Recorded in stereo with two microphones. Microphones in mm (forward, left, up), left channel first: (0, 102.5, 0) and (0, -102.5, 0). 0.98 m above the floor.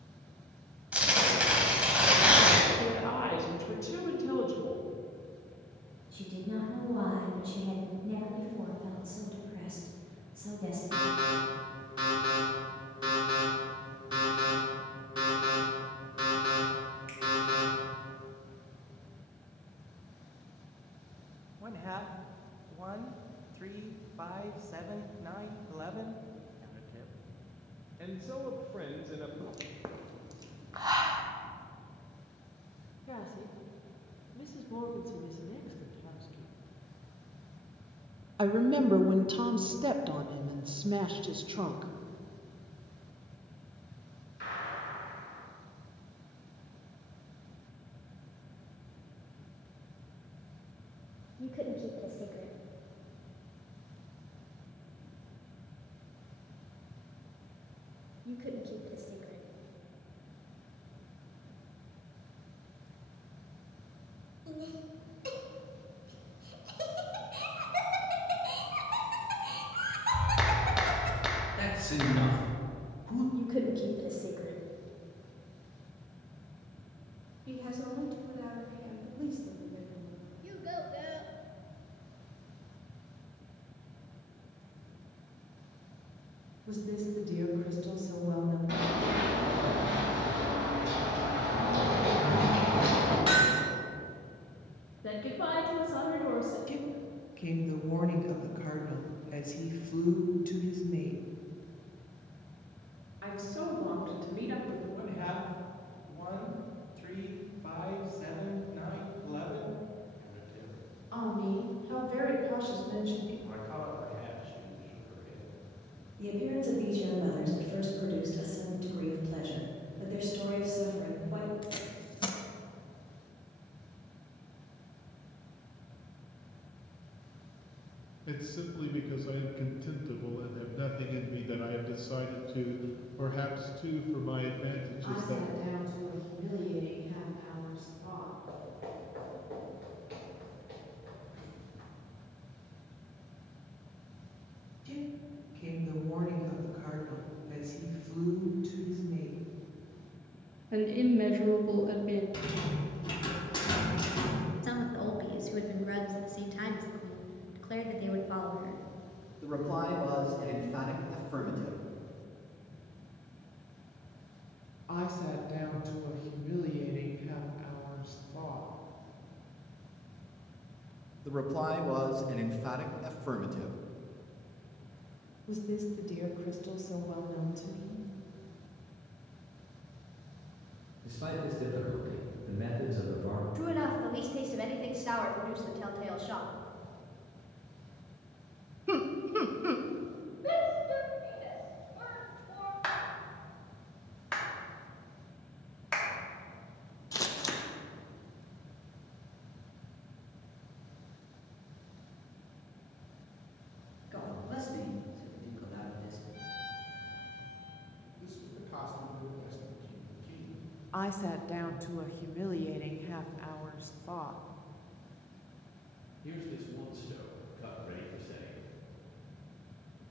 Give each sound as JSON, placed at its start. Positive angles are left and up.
{"t": 0.9, "sound": "tearing paper", "side_deg": -5, "distance_m": 1.3}
{"t": 2.7, "sound": "a woman speaking", "side_deg": 15, "distance_m": 1.3}
{"t": 6.1, "sound": "a woman speaking", "side_deg": -25, "distance_m": 1.7}
{"t": 10.9, "sound": "an alarm", "side_deg": -25, "distance_m": 3.0}
{"t": 17.1, "sound": "a finger snap", "side_deg": -50, "distance_m": 1.6}
{"t": 21.6, "sound": "a man speaking", "side_deg": -15, "distance_m": 0.6}
{"t": 28.0, "sound": "a man speaking", "side_deg": -10, "distance_m": 0.6}
{"t": 29.4, "sound": "a pop", "side_deg": -20, "distance_m": 0.6}
{"t": 33.1, "sound": "a woman speaking", "side_deg": 30, "distance_m": 0.8}
{"t": 38.4, "sound": "a woman speaking", "side_deg": -25, "distance_m": 0.5}
{"t": 44.4, "sound": "a gunshot", "side_deg": 75, "distance_m": 1.6}
{"t": 51.4, "sound": "a woman speaking", "side_deg": 10, "distance_m": 0.7}
{"t": 58.2, "sound": "a woman speaking", "side_deg": -55, "distance_m": 0.8}
{"t": 64.5, "sound": "laughter", "side_deg": -50, "distance_m": 1.1}
{"t": 70.1, "sound": "a clap", "side_deg": -5, "distance_m": 0.7}
{"t": 71.6, "sound": "a man speaking", "side_deg": 80, "distance_m": 1.7}
{"t": 73.3, "sound": "a woman speaking", "side_deg": -20, "distance_m": 1.3}
{"t": 77.5, "sound": "a woman speaking", "side_deg": -25, "distance_m": 1.7}
{"t": 80.4, "sound": "a child speaking", "side_deg": -45, "distance_m": 0.7}
{"t": 86.7, "sound": "a woman speaking", "side_deg": -65, "distance_m": 1.7}
{"t": 88.7, "sound": "running footsteps", "side_deg": -65, "distance_m": 2.5}
{"t": 93.3, "sound": "hammering", "side_deg": -25, "distance_m": 1.3}
{"t": 95.0, "sound": "a woman speaking", "side_deg": 80, "distance_m": 0.7}
{"t": 96.7, "sound": "a woman speaking", "side_deg": 40, "distance_m": 0.9}
{"t": 103.2, "sound": "a woman speaking", "side_deg": -80, "distance_m": 2.0}
{"t": 104.9, "sound": "a man speaking", "side_deg": 50, "distance_m": 1.7}
{"t": 111.1, "sound": "a woman speaking", "side_deg": -85, "distance_m": 3.0}
{"t": 113.4, "sound": "a man speaking", "side_deg": 0, "distance_m": 3.0}
{"t": 116.2, "sound": "a woman speaking", "side_deg": -40, "distance_m": 1.9}
{"t": 121.6, "sound": "tape being pulled", "side_deg": 25, "distance_m": 0.6}
{"t": 128.3, "sound": "a man speaking", "side_deg": 25, "distance_m": 0.7}
{"t": 135.0, "sound": "a woman speaking", "side_deg": -65, "distance_m": 3.0}
{"t": 138.5, "sound": "footsteps", "side_deg": -55, "distance_m": 3.0}
{"t": 144.8, "sound": "a woman speaking", "side_deg": -25, "distance_m": 3.0}
{"t": 150.7, "sound": "a woman speaking", "side_deg": -45, "distance_m": 0.8}
{"t": 152.3, "sound": "a rattle", "side_deg": 25, "distance_m": 1.1}
{"t": 154.6, "sound": "a woman speaking", "side_deg": 70, "distance_m": 0.9}
{"t": 159.4, "sound": "a man speaking", "side_deg": 10, "distance_m": 1.9}
{"t": 164.9, "sound": "a woman speaking", "side_deg": 50, "distance_m": 0.7}
{"t": 171.2, "sound": "a man speaking", "side_deg": -5, "distance_m": 0.9}
{"t": 175.5, "sound": "a woman speaking", "side_deg": 35, "distance_m": 0.9}
{"t": 181.0, "sound": "a man speaking", "side_deg": -65, "distance_m": 1.1}
{"t": 183.6, "sound": "a woman speaking", "side_deg": -5, "distance_m": 1.6}
{"t": 188.9, "sound": "laughter", "side_deg": -10, "distance_m": 0.7}
{"t": 190.4, "sound": "a shout", "side_deg": 55, "distance_m": 1.8}
{"t": 192.8, "sound": "a clap", "side_deg": 5, "distance_m": 1.9}
{"t": 197.1, "sound": "scissors", "side_deg": 15, "distance_m": 0.7}
{"t": 204.1, "sound": "a man speaking", "side_deg": 75, "distance_m": 1.9}
{"t": 206.3, "sound": "a violin", "side_deg": 50, "distance_m": 1.6}
{"t": 208.2, "sound": "a man speaking", "side_deg": 60, "distance_m": 2.0}
{"t": 210.9, "sound": "a woman speaking", "side_deg": 10, "distance_m": 0.5}
{"t": 216.2, "sound": "a man speaking", "side_deg": 50, "distance_m": 1.1}